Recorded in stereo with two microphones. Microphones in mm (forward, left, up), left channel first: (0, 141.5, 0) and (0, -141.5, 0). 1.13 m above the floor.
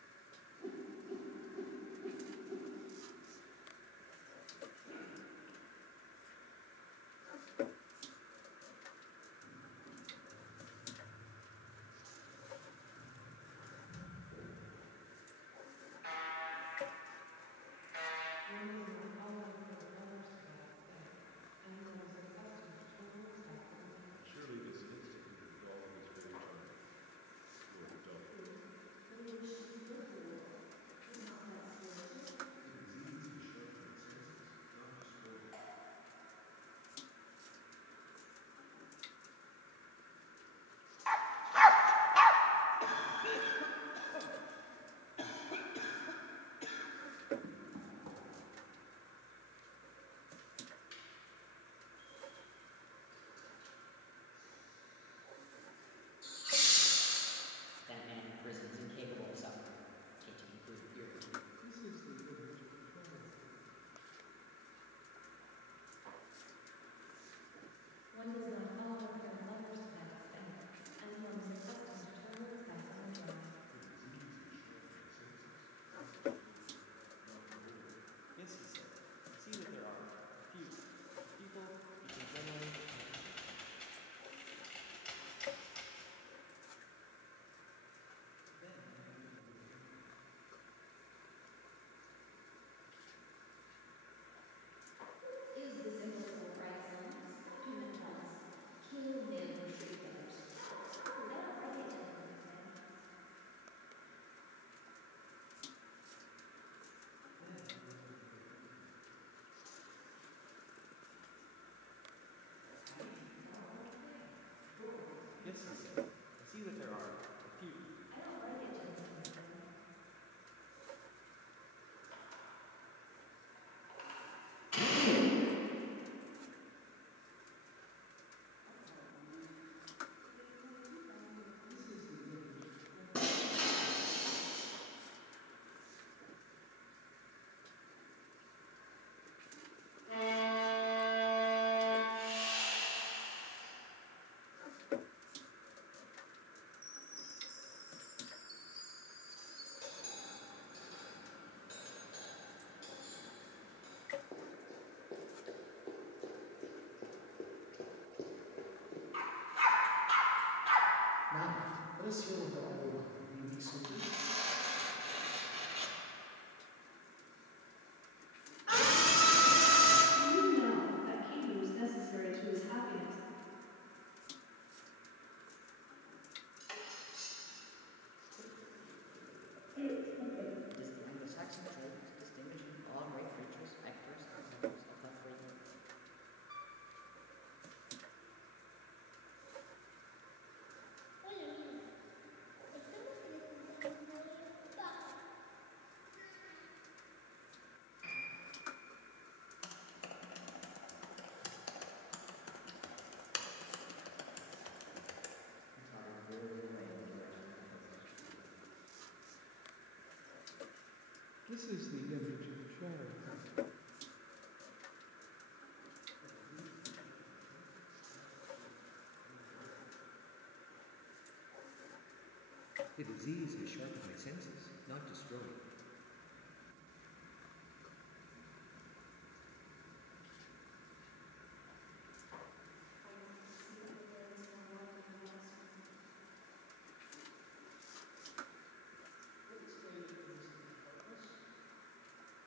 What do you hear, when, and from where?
0.6 s a whoosh: 10° left (ahead or behind), 2 m
4.8 s a cough: 20° left (ahead or behind), 2.5 m
9.4 s a cupboard door: 75° left (ahead or behind), 2.5 m
16.0 s a buzzer: 35° right (ahead or behind), 1.0 m
18.5 s a woman speaking: 40° right (ahead or behind), 2.5 m
24.1 s a man speaking: 60° right (ahead or behind), 0.8 m
28.3 s a woman speaking: 40° left (ahead or behind), 2 m
32.6 s a man speaking: 50° left (ahead or behind), 1.9 m
35.5 s dripping: centre (ahead or behind), 2.5 m
41.1 s a dog barking: centre (ahead or behind), 0.5 m
42.8 s a cough: 25° left (ahead or behind), 0.7 m
47.4 s knocking: 65° right (ahead or behind), 0.9 m
50.9 s laughter: 55° left (ahead or behind), 1.8 m
57.8 s a man speaking: 20° left (ahead or behind), 1.5 m
61.6 s a man speaking: 50° left (ahead or behind), 1.3 m
68.1 s a woman speaking: 40° left (ahead or behind), 1.8 m
73.7 s a man speaking: 60° left (ahead or behind), 1.3 m
78.4 s a man speaking: 25° left (ahead or behind), 0.7 m
82.0 s typing on a keyboard: 5° left (ahead or behind), 1.0 m
88.5 s a man speaking: 55° left (ahead or behind), 1.6 m
95.2 s a woman speaking: 40° right (ahead or behind), 2 m
101.3 s a woman speaking: 35° left (ahead or behind), 2.5 m
107.3 s a man speaking: 65° left (ahead or behind), 1.5 m
112.8 s a woman speaking: 65° left (ahead or behind), 2.5 m
115.4 s a man speaking: 5° left (ahead or behind), 1.0 m
118.1 s a woman speaking: 70° left (ahead or behind), 3 m
122.1 s a running tap: 25° left (ahead or behind), 1.5 m
124.7 s a drill: 60° left (ahead or behind), 1.4 m
128.7 s a woman speaking: 50° right (ahead or behind), 2 m
131.7 s a man speaking: 25° right (ahead or behind), 2.5 m
133.1 s breaking glass: 5° left (ahead or behind), 1.8 m
140.1 s a violin: 50° left (ahead or behind), 1.7 m
142.1 s sawing: 75° left (ahead or behind), 2.5 m
146.7 s a chime: 5° right (ahead or behind), 2 m
149.8 s cutlery clinking: 60° left (ahead or behind), 2.5 m
154.3 s running footsteps: 10° left (ahead or behind), 2.5 m; by 159.0 s 35° left (ahead or behind), 1.5 m
159.1 s a dog barking: 20° right (ahead or behind), 1.1 m
161.3 s a man speaking: 10° right (ahead or behind), 1.6 m
163.8 s tearing paper: 20° right (ahead or behind), 0.7 m
168.7 s a scream: 45° right (ahead or behind), 1.5 m
170.1 s a woman speaking: 60° left (ahead or behind), 3 m
176.6 s cutlery clinking: centre (ahead or behind), 1.6 m
178.4 s laughter: 5° right (ahead or behind), 1.4 m
180.7 s a man speaking: 45° left (ahead or behind), 0.9 m
186.5 s a flute: 15° right (ahead or behind), 0.5 m
191.2 s a child speaking: 25° left (ahead or behind), 1.1 m
196.1 s a child speaking: 65° left (ahead or behind), 2 m
198.0 s a piano: 35° left (ahead or behind), 3 m
199.6 s typing on a keyboard: 60° left (ahead or behind), 0.5 m
205.8 s a man speaking: 40° left (ahead or behind), 1.6 m
211.5 s a man speaking: 30° right (ahead or behind), 0.7 m
216.2 s a man speaking: 25° left (ahead or behind), 3 m
223.0 s a man speaking: 35° left (ahead or behind), 0.6 m
226.0 s a crack: 60° right (ahead or behind), 0.9 m
233.0 s a woman speaking: 5° left (ahead or behind), 2.5 m
239.5 s a man speaking: 20° left (ahead or behind), 2 m